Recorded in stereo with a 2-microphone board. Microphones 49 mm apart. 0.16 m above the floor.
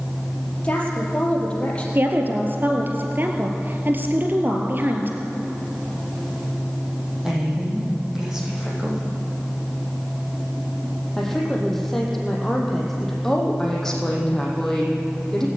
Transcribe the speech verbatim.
Jasper followed the direction. The other dogs followed his example and scooted along behind. Anything against me, Freckle? I frequently saved my armpits. And oh, I explained happily.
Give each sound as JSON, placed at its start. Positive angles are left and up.
{"t": 0.6, "sound": "a woman speaking", "side_deg": 20, "distance_m": 4.0}
{"t": 1.9, "sound": "a woman speaking", "side_deg": -40, "distance_m": 3.0}
{"t": 7.2, "sound": "a woman speaking", "side_deg": -5, "distance_m": 7.5}
{"t": 11.2, "sound": "a woman speaking", "side_deg": 5, "distance_m": 5.0}
{"t": 13.2, "sound": "a woman speaking", "side_deg": 10, "distance_m": 6.0}